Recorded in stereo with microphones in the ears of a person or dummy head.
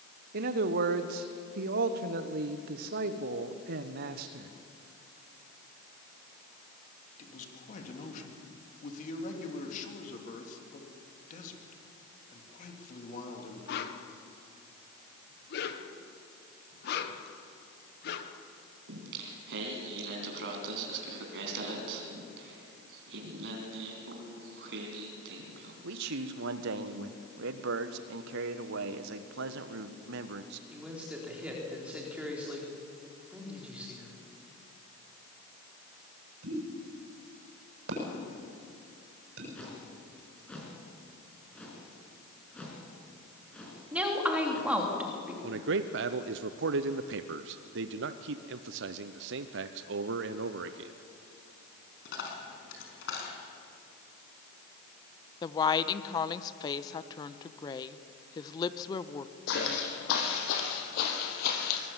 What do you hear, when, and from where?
0.3 s a man speaking: 60° right (ahead or behind), 1.2 m
7.2 s a man speaking: 50° left (ahead or behind), 3 m
13.7 s a whoosh: 65° left (ahead or behind), 1.5 m
18.9 s singing: 65° right (ahead or behind), 3.5 m
25.8 s a man speaking: 75° right (ahead or behind), 1.3 m
30.7 s a man speaking: 10° right (ahead or behind), 4 m
36.4 s a pop: 80° right, 7.5 m
39.5 s a whoosh: 5° left (ahead or behind), 5 m
43.9 s a woman speaking: 10° right (ahead or behind), 3 m
45.4 s a man speaking: 70° right (ahead or behind), 0.7 m
52.0 s a dropped coin: 75° left (ahead or behind), 5 m
55.4 s a woman speaking: 25° left (ahead or behind), 1.0 m
59.5 s footsteps: 65° left (ahead or behind), 5 m; by 61.8 s 55° left (ahead or behind), 3.5 m